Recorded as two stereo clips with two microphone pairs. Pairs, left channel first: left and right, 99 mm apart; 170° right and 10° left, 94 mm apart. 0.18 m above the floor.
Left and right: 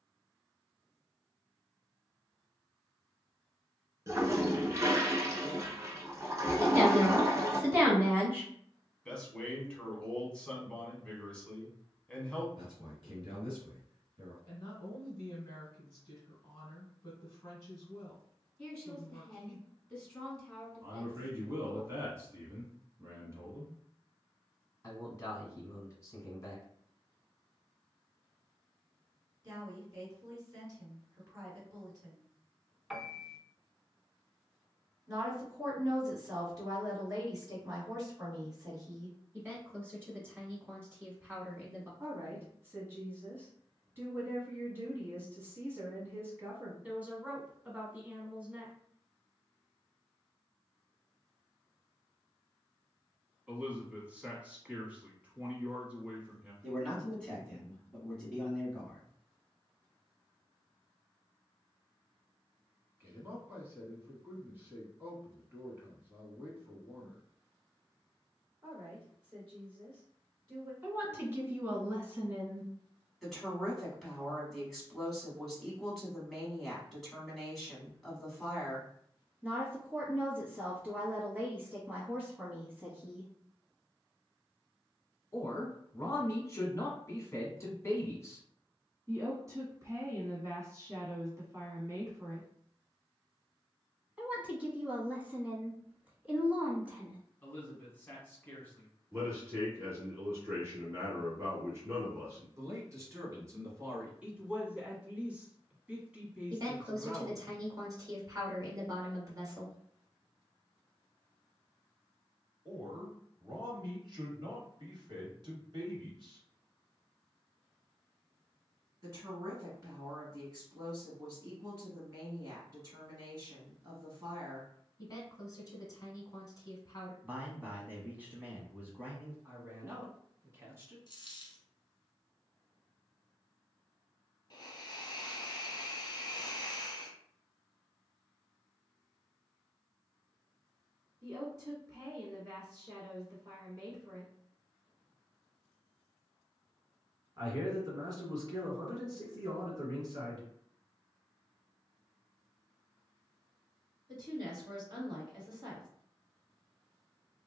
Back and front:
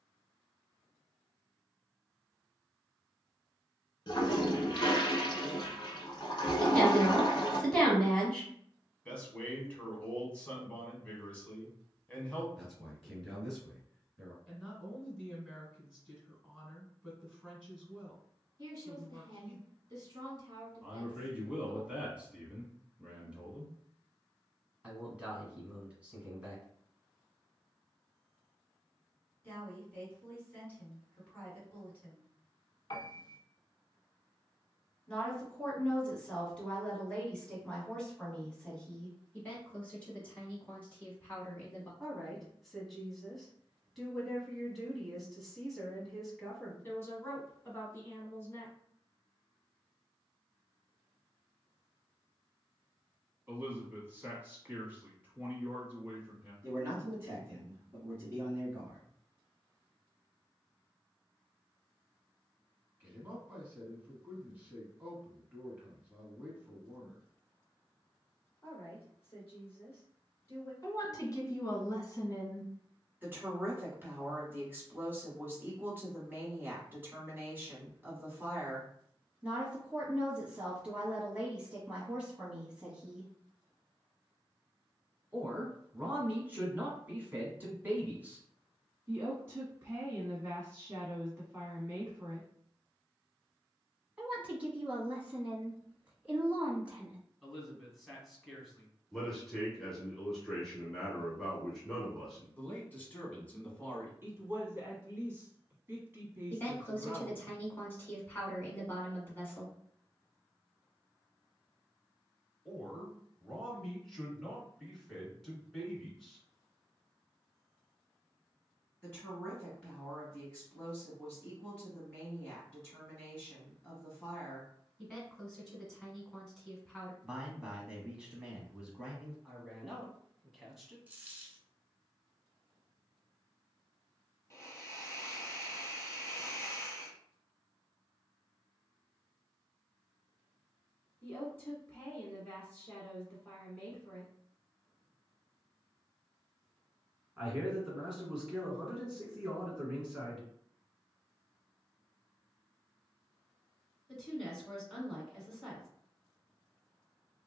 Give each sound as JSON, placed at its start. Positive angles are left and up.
{"t": 4.1, "sound": "a toilet flushing", "azimuth_deg": -145, "distance_m": 0.6}
{"t": 6.6, "sound": "a woman speaking", "azimuth_deg": -100, "distance_m": 1.3}
{"t": 9.1, "sound": "a man speaking", "azimuth_deg": 145, "distance_m": 1.0}
{"t": 12.6, "sound": "a man speaking", "azimuth_deg": -75, "distance_m": 1.9}
{"t": 14.5, "sound": "a woman speaking", "azimuth_deg": 110, "distance_m": 1.3}
{"t": 18.6, "sound": "a woman speaking", "azimuth_deg": 15, "distance_m": 1.4}
{"t": 20.8, "sound": "a man speaking", "azimuth_deg": -55, "distance_m": 1.3}
{"t": 24.8, "sound": "a man speaking", "azimuth_deg": 80, "distance_m": 1.4}
{"t": 29.4, "sound": "a woman speaking", "azimuth_deg": -115, "distance_m": 1.8}
{"t": 32.9, "sound": "a piano", "azimuth_deg": -175, "distance_m": 0.6}
{"t": 35.1, "sound": "a woman speaking", "azimuth_deg": -95, "distance_m": 1.8}
{"t": 39.3, "sound": "a woman speaking", "azimuth_deg": -125, "distance_m": 1.1}
{"t": 42.0, "sound": "a woman speaking", "azimuth_deg": -80, "distance_m": 1.3}
{"t": 46.8, "sound": "a woman speaking", "azimuth_deg": -145, "distance_m": 1.0}
{"t": 53.5, "sound": "a man speaking", "azimuth_deg": -25, "distance_m": 1.2}
{"t": 56.6, "sound": "a man speaking", "azimuth_deg": 20, "distance_m": 1.1}
{"t": 63.0, "sound": "a man speaking", "azimuth_deg": -40, "distance_m": 1.2}
{"t": 68.6, "sound": "a woman speaking", "azimuth_deg": -110, "distance_m": 1.5}
{"t": 70.8, "sound": "a woman speaking", "azimuth_deg": -140, "distance_m": 1.9}
{"t": 73.2, "sound": "a woman speaking", "azimuth_deg": 10, "distance_m": 1.4}
{"t": 79.4, "sound": "a woman speaking", "azimuth_deg": -45, "distance_m": 1.0}
{"t": 85.3, "sound": "a man speaking", "azimuth_deg": 65, "distance_m": 1.4}
{"t": 89.1, "sound": "a woman speaking", "azimuth_deg": -50, "distance_m": 1.7}
{"t": 94.2, "sound": "a woman speaking", "azimuth_deg": -35, "distance_m": 1.0}
{"t": 97.4, "sound": "a man speaking", "azimuth_deg": 105, "distance_m": 1.2}
{"t": 99.1, "sound": "a man speaking", "azimuth_deg": -80, "distance_m": 1.7}
{"t": 102.6, "sound": "a man speaking", "azimuth_deg": -115, "distance_m": 1.1}
{"t": 104.2, "sound": "a woman speaking", "azimuth_deg": -20, "distance_m": 1.1}
{"t": 106.5, "sound": "a woman speaking", "azimuth_deg": -115, "distance_m": 1.5}
{"t": 112.7, "sound": "a man speaking", "azimuth_deg": -85, "distance_m": 1.6}
{"t": 119.0, "sound": "a woman speaking", "azimuth_deg": -100, "distance_m": 1.2}
{"t": 125.0, "sound": "a woman speaking", "azimuth_deg": 105, "distance_m": 1.3}
{"t": 127.2, "sound": "a man speaking", "azimuth_deg": -50, "distance_m": 1.0}
{"t": 129.4, "sound": "a man speaking", "azimuth_deg": -75, "distance_m": 1.0}
{"t": 131.1, "sound": "a dropped coin", "azimuth_deg": 80, "distance_m": 0.8}
{"t": 134.5, "sound": "a hiss", "azimuth_deg": 130, "distance_m": 0.7}
{"t": 141.2, "sound": "a woman speaking", "azimuth_deg": -105, "distance_m": 1.4}
{"t": 147.4, "sound": "a man speaking", "azimuth_deg": -65, "distance_m": 1.9}
{"t": 154.1, "sound": "a woman speaking", "azimuth_deg": -85, "distance_m": 1.8}